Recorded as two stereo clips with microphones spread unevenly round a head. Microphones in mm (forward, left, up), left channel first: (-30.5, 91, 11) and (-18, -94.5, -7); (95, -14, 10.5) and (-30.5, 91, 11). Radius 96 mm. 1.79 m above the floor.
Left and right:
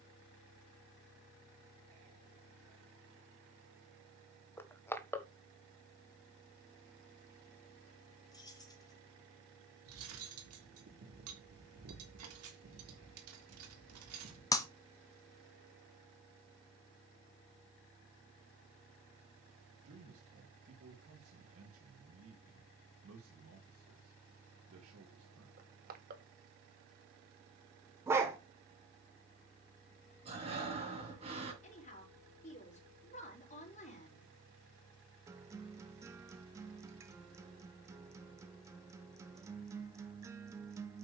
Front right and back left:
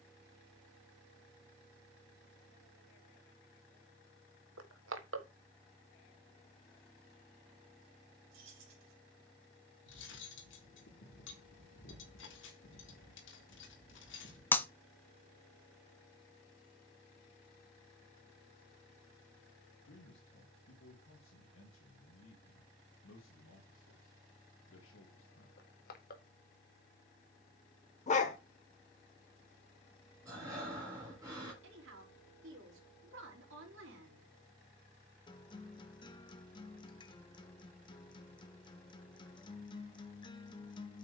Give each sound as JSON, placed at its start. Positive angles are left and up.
{"t": 4.6, "sound": "crushing", "azimuth_deg": 170, "distance_m": 1.4}
{"t": 8.3, "sound": "keys jangling", "azimuth_deg": 165, "distance_m": 4.5}
{"t": 9.8, "sound": "cutlery clinking", "azimuth_deg": -65, "distance_m": 3.0}
{"t": 14.5, "sound": "breaking glass", "azimuth_deg": 35, "distance_m": 1.1}
{"t": 19.9, "sound": "a man speaking", "azimuth_deg": -65, "distance_m": 2.5}
{"t": 25.6, "sound": "crushing", "azimuth_deg": -45, "distance_m": 1.6}
{"t": 28.1, "sound": "a dog barking", "azimuth_deg": -5, "distance_m": 2.0}
{"t": 30.2, "sound": "breathing", "azimuth_deg": -145, "distance_m": 6.5}
{"t": 31.6, "sound": "a woman speaking", "azimuth_deg": 145, "distance_m": 5.0}
{"t": 35.3, "sound": "a guitar", "azimuth_deg": -15, "distance_m": 1.1}